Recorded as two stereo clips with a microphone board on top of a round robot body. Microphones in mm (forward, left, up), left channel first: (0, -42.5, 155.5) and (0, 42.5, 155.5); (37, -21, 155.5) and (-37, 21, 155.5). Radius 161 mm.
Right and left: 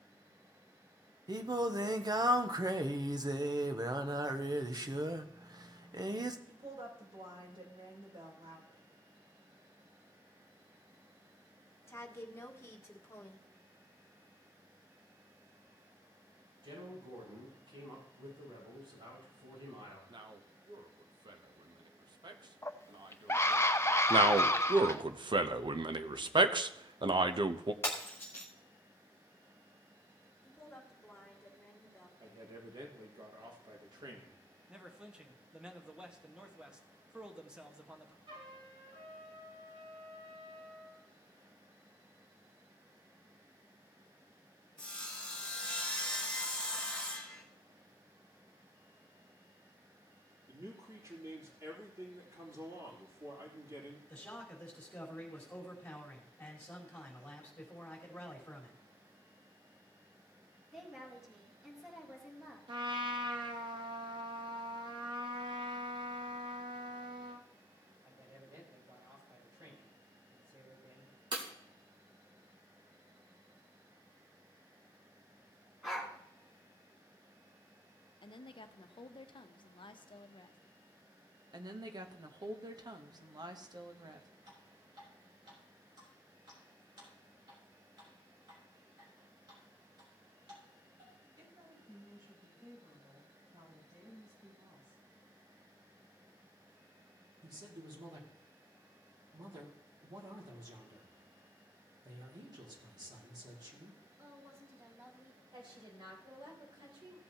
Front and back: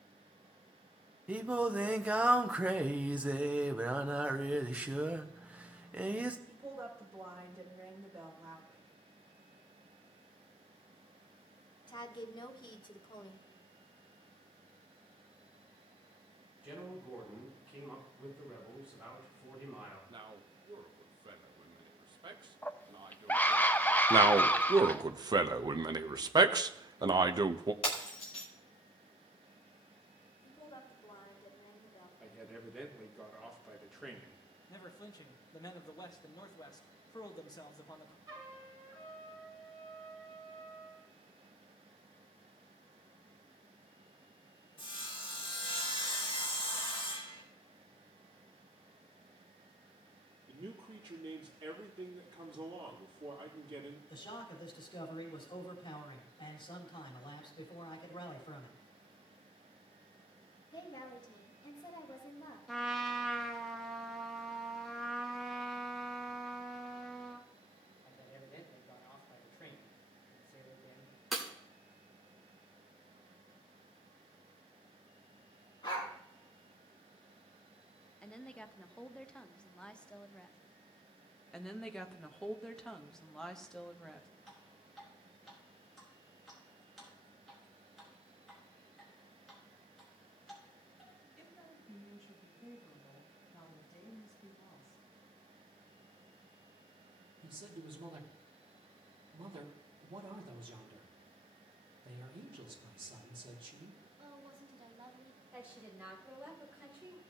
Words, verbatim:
People think I'm crazy, but I'm not really sure. And he's pulled up the blind and rang the bell loudly. Tad gave no heed to the pony. General Gordon came up with the rebels about forty miles. Now, you're a good fellow in many respects, and I don't... Now, you're a good fellow in many respects, and I don't... He pulled up the blind and rang the bell. I had evidently got off by the training. Never flinching, the men of the west and northwest hurled themselves upon the... New creature names everything that comes along before I can get in. The shock of this discovery was overpowering, and some time elapsed before I could rally from it. They rallied me and said I was in love. I had evidently gone off by the training. Sailor Ben. And then they got them to hold their tongues and lie still and rest. And then they got them to hold their tongues and lie still and rest. If that opinion should be favorable, not a day must be lost. He said to his mother, "Mother, what are those yonder?" "They are angels, my son," said she. Oh, wasn't it lovely that she did not grow up a country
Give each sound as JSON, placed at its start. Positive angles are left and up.
{"t": 1.3, "sound": "singing", "azimuth_deg": 80, "distance_m": 0.9}
{"t": 6.5, "sound": "a woman speaking", "azimuth_deg": 95, "distance_m": 4.0}
{"t": 11.9, "sound": "a woman speaking", "azimuth_deg": -35, "distance_m": 1.6}
{"t": 16.6, "sound": "a man speaking", "azimuth_deg": 75, "distance_m": 7.0}
{"t": 20.1, "sound": "a man speaking", "azimuth_deg": 120, "distance_m": 1.0}
{"t": 22.6, "sound": "a scream", "azimuth_deg": -80, "distance_m": 0.9}
{"t": 24.1, "sound": "a man speaking", "azimuth_deg": 110, "distance_m": 0.8}
{"t": 27.8, "sound": "breaking glass", "azimuth_deg": -25, "distance_m": 1.0}
{"t": 30.4, "sound": "a woman speaking", "azimuth_deg": -5, "distance_m": 5.0}
{"t": 32.2, "sound": "a man speaking", "azimuth_deg": 60, "distance_m": 1.9}
{"t": 34.7, "sound": "a man speaking", "azimuth_deg": 10, "distance_m": 1.5}
{"t": 38.3, "sound": "a trumpet", "azimuth_deg": 105, "distance_m": 6.5}
{"t": 44.8, "sound": "sawing", "azimuth_deg": -15, "distance_m": 2.0}
{"t": 50.5, "sound": "a man speaking", "azimuth_deg": 130, "distance_m": 2.5}
{"t": 54.1, "sound": "a man speaking", "azimuth_deg": -15, "distance_m": 4.0}
{"t": 60.7, "sound": "a woman speaking", "azimuth_deg": 0, "distance_m": 3.0}
{"t": 62.7, "sound": "a trumpet", "azimuth_deg": 60, "distance_m": 0.8}
{"t": 68.0, "sound": "a man speaking", "azimuth_deg": 40, "distance_m": 4.0}
{"t": 71.3, "sound": "breaking glass", "azimuth_deg": 60, "distance_m": 1.4}
{"t": 75.8, "sound": "a dog barking", "azimuth_deg": 0, "distance_m": 2.5}
{"t": 78.2, "sound": "a woman speaking", "azimuth_deg": -110, "distance_m": 0.8}
{"t": 81.5, "sound": "a woman speaking", "azimuth_deg": 55, "distance_m": 1.1}
{"t": 84.5, "sound": "dripping", "azimuth_deg": 60, "distance_m": 4.0}
{"t": 91.4, "sound": "a woman speaking", "azimuth_deg": 55, "distance_m": 5.0}
{"t": 97.4, "sound": "a man speaking", "azimuth_deg": 130, "distance_m": 2.5}
{"t": 104.2, "sound": "a woman speaking", "azimuth_deg": 150, "distance_m": 2.5}
{"t": 105.5, "sound": "a woman speaking", "azimuth_deg": 75, "distance_m": 5.0}